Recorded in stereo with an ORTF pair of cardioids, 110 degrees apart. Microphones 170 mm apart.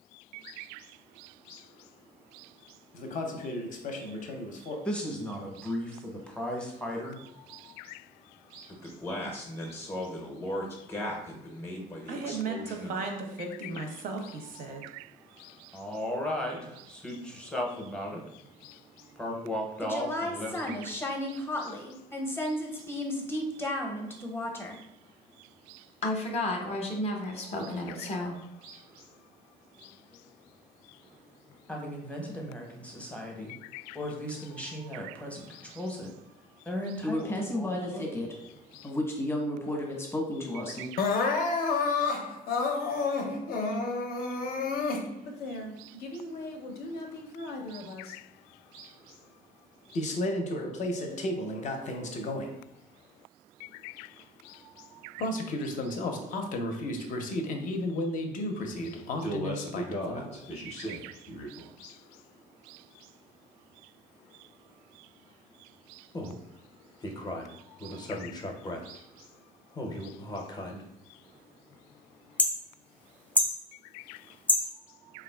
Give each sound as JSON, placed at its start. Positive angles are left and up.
{"t": 2.9, "sound": "a man speaking", "azimuth_deg": 50, "distance_m": 0.6}
{"t": 4.8, "sound": "a man speaking", "azimuth_deg": 5, "distance_m": 0.7}
{"t": 8.7, "sound": "a man speaking", "azimuth_deg": 15, "distance_m": 0.5}
{"t": 12.1, "sound": "a woman speaking", "azimuth_deg": -60, "distance_m": 0.5}
{"t": 15.7, "sound": "a man speaking", "azimuth_deg": 5, "distance_m": 0.6}
{"t": 19.8, "sound": "a woman speaking", "azimuth_deg": 15, "distance_m": 0.6}
{"t": 26.0, "sound": "a woman speaking", "azimuth_deg": 40, "distance_m": 0.6}
{"t": 31.7, "sound": "a woman speaking", "azimuth_deg": 10, "distance_m": 0.6}
{"t": 37.0, "sound": "a woman speaking", "azimuth_deg": 15, "distance_m": 0.8}
{"t": 41.0, "sound": "crying", "azimuth_deg": 65, "distance_m": 0.5}
{"t": 45.2, "sound": "a woman speaking", "azimuth_deg": 70, "distance_m": 0.6}
{"t": 50.0, "sound": "a man speaking", "azimuth_deg": 45, "distance_m": 0.6}
{"t": 55.2, "sound": "a man speaking", "azimuth_deg": 55, "distance_m": 0.5}
{"t": 59.2, "sound": "a man speaking", "azimuth_deg": 40, "distance_m": 0.6}
{"t": 66.1, "sound": "a man speaking", "azimuth_deg": 25, "distance_m": 0.5}
{"t": 72.4, "sound": "hammering", "azimuth_deg": 10, "distance_m": 0.6}